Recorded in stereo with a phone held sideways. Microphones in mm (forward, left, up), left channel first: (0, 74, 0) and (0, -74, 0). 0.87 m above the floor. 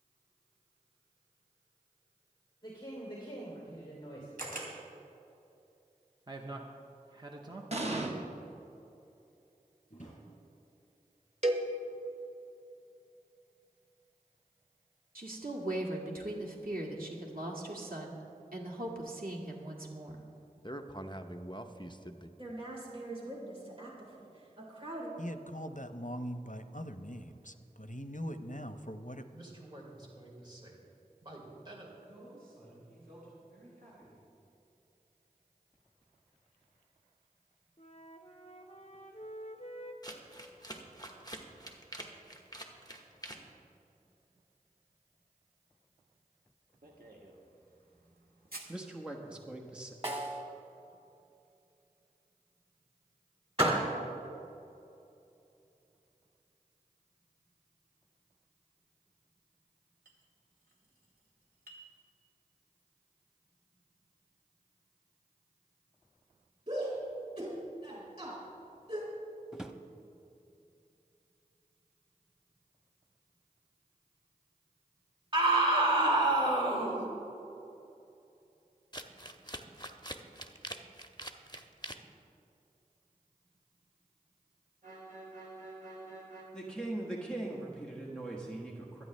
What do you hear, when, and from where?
2.6 s a woman speaking: 30° left (ahead or behind), 3 m
4.4 s a camera shutter: 70° right (ahead or behind), 3 m
6.3 s a man speaking: 30° right (ahead or behind), 0.9 m
7.7 s an explosion: 45° right (ahead or behind), 1.2 m
9.9 s a drawer: 55° left (ahead or behind), 5 m
11.4 s a cowbell: 45° right (ahead or behind), 1.2 m
15.2 s a woman speaking: 75° right (ahead or behind), 1.9 m
20.6 s a man speaking: 30° left (ahead or behind), 0.7 m
22.4 s a woman speaking: 40° right (ahead or behind), 3.5 m
25.2 s a man speaking: 60° left (ahead or behind), 0.6 m
29.3 s a man speaking: 30° right (ahead or behind), 3 m
32.0 s a man speaking: 80° right, 5 m
37.8 s a flute: 45° left (ahead or behind), 1.1 m
40.0 s crumpling: 25° left (ahead or behind), 1.1 m
46.8 s a rattle: 85° right, 1.6 m
48.7 s a man speaking: 5° right (ahead or behind), 1.1 m
50.0 s a snare drum: 45° right (ahead or behind), 1.8 m
53.6 s a door slam: 40° right (ahead or behind), 1.9 m
60.0 s a clink: 75° right (ahead or behind), 2 m
66.7 s a shout: 50° right (ahead or behind), 4 m
69.5 s a drawer: 5° right (ahead or behind), 0.6 m
75.3 s a scream: 30° right (ahead or behind), 2 m
78.9 s crumpling: 30° left (ahead or behind), 0.7 m
84.8 s a violin: 65° right (ahead or behind), 2.5 m
86.5 s a woman speaking: 5° left (ahead or behind), 1.5 m